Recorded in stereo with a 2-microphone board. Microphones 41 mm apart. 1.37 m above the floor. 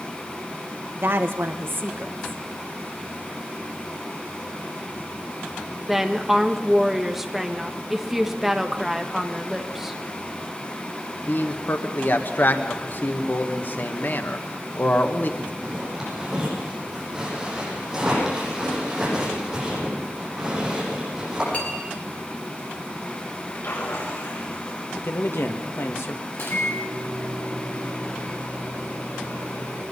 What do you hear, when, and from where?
0.9 s a woman speaking: 65° right (ahead or behind), 1.6 m
5.9 s a woman speaking: 5° right (ahead or behind), 1.8 m
11.3 s a man speaking: 55° left (ahead or behind), 1.5 m
15.6 s a zipper: 15° right (ahead or behind), 9 m
21.5 s a clink: 30° left (ahead or behind), 4.5 m
23.6 s a splash: 85° left, 8 m
24.9 s a man speaking: 75° left (ahead or behind), 2 m
26.3 s a microwave: 70° left (ahead or behind), 7.5 m